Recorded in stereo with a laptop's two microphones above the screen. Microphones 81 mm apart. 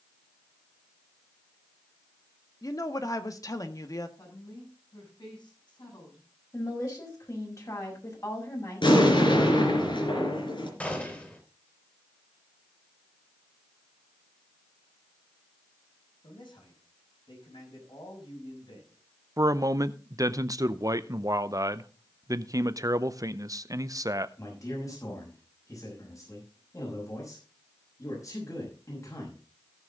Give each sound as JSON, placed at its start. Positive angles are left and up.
{"t": 2.6, "sound": "a woman speaking", "side_deg": 45, "distance_m": 1.7}
{"t": 4.2, "sound": "a woman speaking", "side_deg": 65, "distance_m": 7.5}
{"t": 6.5, "sound": "a woman speaking", "side_deg": 40, "distance_m": 6.0}
{"t": 8.8, "sound": "an explosion", "side_deg": 80, "distance_m": 4.0}
{"t": 10.8, "sound": "a gunshot", "side_deg": 15, "distance_m": 4.0}
{"t": 16.2, "sound": "a man speaking", "side_deg": 80, "distance_m": 5.5}
{"t": 19.4, "sound": "a man speaking", "side_deg": -45, "distance_m": 0.6}
{"t": 24.4, "sound": "a man speaking", "side_deg": 40, "distance_m": 6.0}